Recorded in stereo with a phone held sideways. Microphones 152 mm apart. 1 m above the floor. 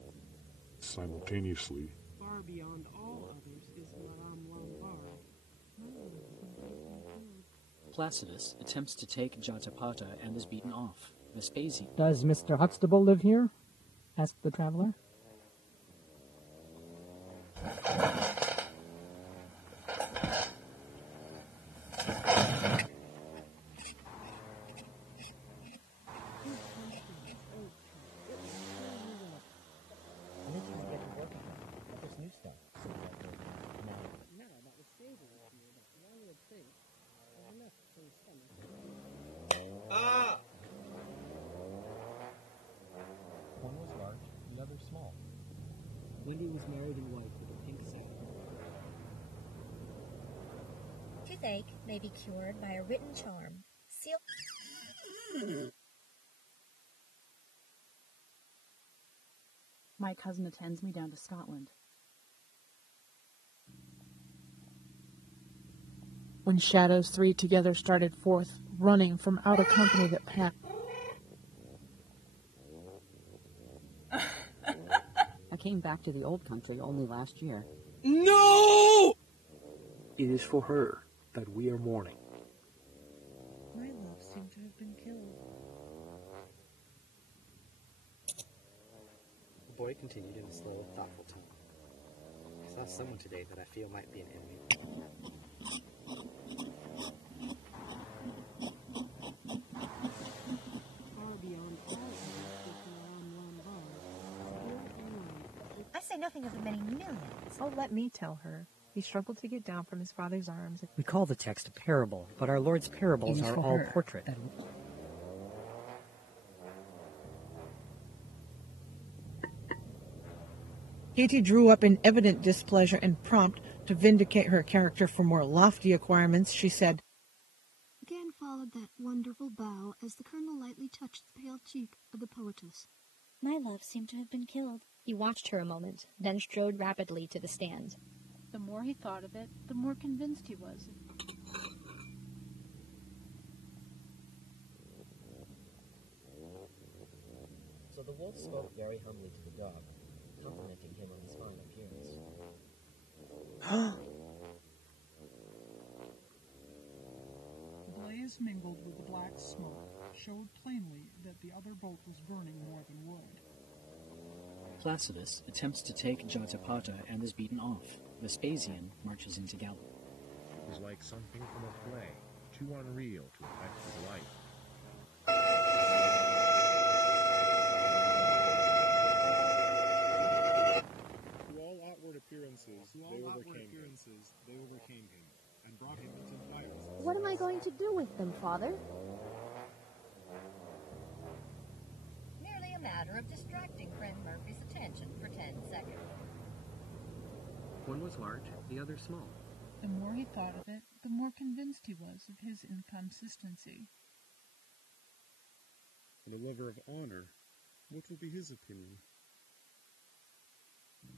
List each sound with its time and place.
0.8 s a man speaking: 10° left (ahead or behind)
2.2 s a woman speaking: 65° right (ahead or behind)
5.8 s a woman speaking: 40° right (ahead or behind)
7.9 s a man speaking: 35° right (ahead or behind)
12.0 s a woman speaking: 40° left (ahead or behind)
17.6 s a squeak: 15° right (ahead or behind)
22.8 s a squeak: 75° left (ahead or behind)
26.4 s a woman speaking: 80° left
30.5 s a man speaking: 70° right (ahead or behind)
34.2 s a man speaking: 85° left
39.5 s a scream: 55° left (ahead or behind)
43.6 s a man speaking: 35° right (ahead or behind)
46.2 s a man speaking: 55° right (ahead or behind)
51.3 s a woman speaking: 75° left (ahead or behind)
54.3 s a cupboard door: 65° right (ahead or behind)
60.0 s a woman speaking: 25° left (ahead or behind)
66.5 s a woman speaking: 25° right (ahead or behind)
69.5 s a cat meowing: 65° left (ahead or behind)
74.1 s a giggle: 10° right (ahead or behind)
75.5 s a man speaking: 30° right (ahead or behind)
78.0 s a shout: 50° left (ahead or behind)
80.2 s a man speaking: 15° right (ahead or behind)
83.7 s a woman speaking: 85° left
88.3 s scissors: 45° right (ahead or behind)
89.7 s a man speaking: 75° left (ahead or behind)
94.7 s a squeak: 30° right (ahead or behind)
101.2 s a woman speaking: 55° left (ahead or behind)
105.9 s a woman speaking: 5° right (ahead or behind)
107.6 s a woman speaking: 15° right (ahead or behind)
111.0 s a man speaking: 10° right (ahead or behind)
113.3 s a man speaking: 85° left
114.6 s a snare drum: 35° right (ahead or behind)
119.4 s frying: 70° left (ahead or behind)
121.2 s a woman speaking: 60° right (ahead or behind)
128.0 s a woman speaking: centre (ahead or behind)
133.4 s a woman speaking: 50° left (ahead or behind)
135.1 s a woman speaking: 50° right (ahead or behind)
138.5 s a woman speaking: 5° right (ahead or behind)
141.1 s dishes clattering: 40° right (ahead or behind)
147.9 s a man speaking: 55° right (ahead or behind)
153.6 s a gasp: 25° left (ahead or behind)
157.9 s a woman speaking: 85° left
164.8 s a man speaking: 60° right (ahead or behind)
170.6 s a man speaking: 5° right (ahead or behind)
175.3 s a violin: 20° left (ahead or behind)
181.5 s a man speaking: 85° left
182.9 s a man speaking: 80° left
187.0 s a woman speaking: 20° right (ahead or behind)
192.4 s a woman speaking: 70° left (ahead or behind)
197.9 s a man speaking: 10° left (ahead or behind)
199.8 s a woman speaking: 85° right
206.3 s a man speaking: 75° left (ahead or behind)